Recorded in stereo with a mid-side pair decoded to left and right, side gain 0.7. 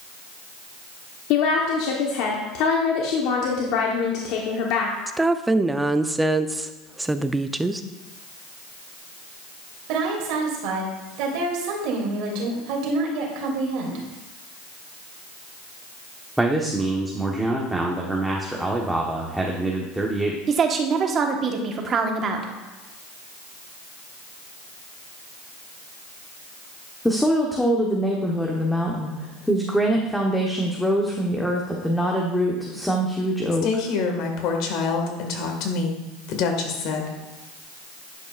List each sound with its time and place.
1.3 s a woman speaking: 65° left, 1.1 m
5.1 s a woman speaking: 10° right, 0.5 m
9.9 s a woman speaking: 70° right, 2.5 m
16.4 s a man speaking: 5° right, 1.2 m
20.5 s a woman speaking: 35° right, 1.3 m
27.1 s a woman speaking: 5° left, 1.1 m
33.5 s a woman speaking: 60° left, 1.8 m